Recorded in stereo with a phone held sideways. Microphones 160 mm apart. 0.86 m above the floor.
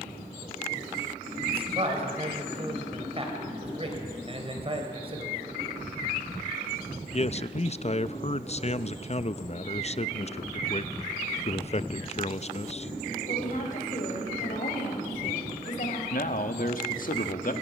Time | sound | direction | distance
1.5 | a man speaking | 35° right (ahead or behind) | 3.5 m
7.1 | a man speaking | 40° left (ahead or behind) | 0.5 m
13.3 | a woman speaking | 55° left (ahead or behind) | 5 m
16.1 | a man speaking | 60° left (ahead or behind) | 1.4 m